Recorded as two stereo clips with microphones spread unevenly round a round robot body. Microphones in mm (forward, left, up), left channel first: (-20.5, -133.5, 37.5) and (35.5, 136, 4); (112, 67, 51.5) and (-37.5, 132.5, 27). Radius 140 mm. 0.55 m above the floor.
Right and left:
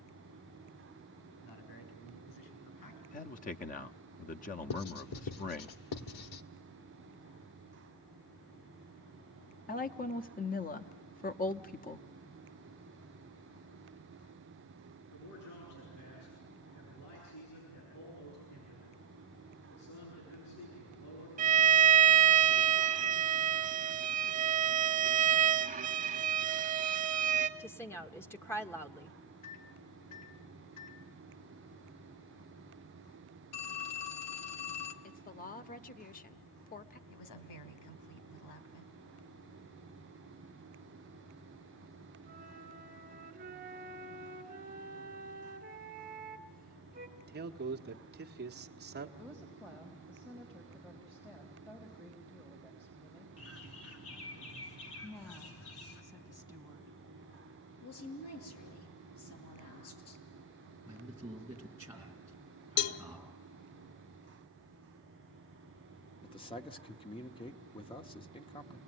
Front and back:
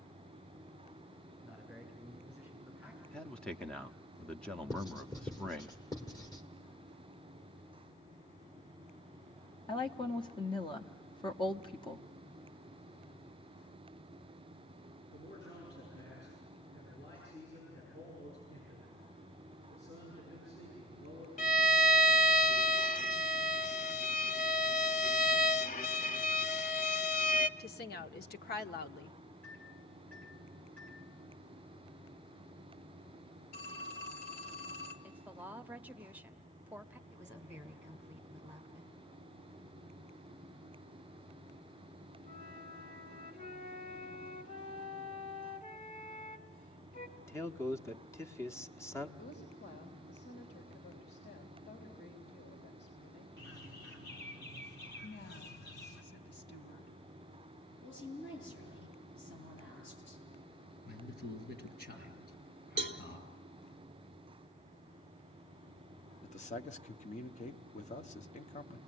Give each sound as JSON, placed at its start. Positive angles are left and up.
{"t": 1.4, "sound": "a man speaking", "azimuth_deg": -110, "distance_m": 5.0}
{"t": 3.1, "sound": "a man speaking", "azimuth_deg": -125, "distance_m": 0.6}
{"t": 4.7, "sound": "writing", "azimuth_deg": -100, "distance_m": 1.7}
{"t": 9.7, "sound": "a woman speaking", "azimuth_deg": -70, "distance_m": 1.0}
{"t": 15.1, "sound": "a man speaking", "azimuth_deg": -70, "distance_m": 8.5}
{"t": 21.4, "sound": "a violin", "azimuth_deg": 15, "distance_m": 1.1}
{"t": 27.6, "sound": "a woman speaking", "azimuth_deg": -15, "distance_m": 1.3}
{"t": 29.4, "sound": "a microwave", "azimuth_deg": -110, "distance_m": 2.0}
{"t": 33.5, "sound": "a phone ringing", "azimuth_deg": -65, "distance_m": 2.0}
{"t": 35.0, "sound": "a woman speaking", "azimuth_deg": -150, "distance_m": 0.9}
{"t": 37.1, "sound": "a woman speaking", "azimuth_deg": -125, "distance_m": 1.8}
{"t": 42.2, "sound": "a flute", "azimuth_deg": 15, "distance_m": 2.0}
{"t": 47.2, "sound": "a man speaking", "azimuth_deg": 55, "distance_m": 1.4}
{"t": 49.2, "sound": "a woman speaking", "azimuth_deg": -20, "distance_m": 3.5}
{"t": 53.4, "sound": "a bird", "azimuth_deg": -60, "distance_m": 3.5}
{"t": 55.0, "sound": "a woman speaking", "azimuth_deg": -25, "distance_m": 3.5}
{"t": 57.8, "sound": "a woman speaking", "azimuth_deg": -65, "distance_m": 9.5}
{"t": 60.9, "sound": "a man speaking", "azimuth_deg": -5, "distance_m": 5.0}
{"t": 62.8, "sound": "a cowbell", "azimuth_deg": -135, "distance_m": 0.8}
{"t": 66.2, "sound": "a man speaking", "azimuth_deg": -30, "distance_m": 1.1}